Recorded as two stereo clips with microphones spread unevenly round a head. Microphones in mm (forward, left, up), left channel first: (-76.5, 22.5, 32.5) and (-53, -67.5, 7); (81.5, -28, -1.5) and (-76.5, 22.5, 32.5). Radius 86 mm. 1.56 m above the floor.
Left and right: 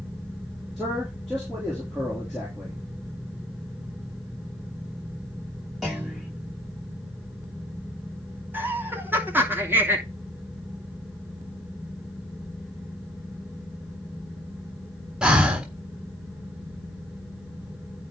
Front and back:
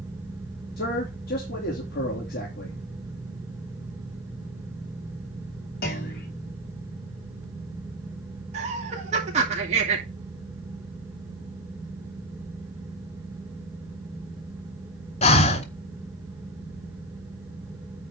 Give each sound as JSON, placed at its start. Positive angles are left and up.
{"t": 0.8, "sound": "a man speaking", "azimuth_deg": 20, "distance_m": 2.5}
{"t": 5.8, "sound": "a clunk", "azimuth_deg": 15, "distance_m": 4.0}
{"t": 8.5, "sound": "laughter", "azimuth_deg": -145, "distance_m": 3.0}
{"t": 15.2, "sound": "breathing", "azimuth_deg": 25, "distance_m": 1.3}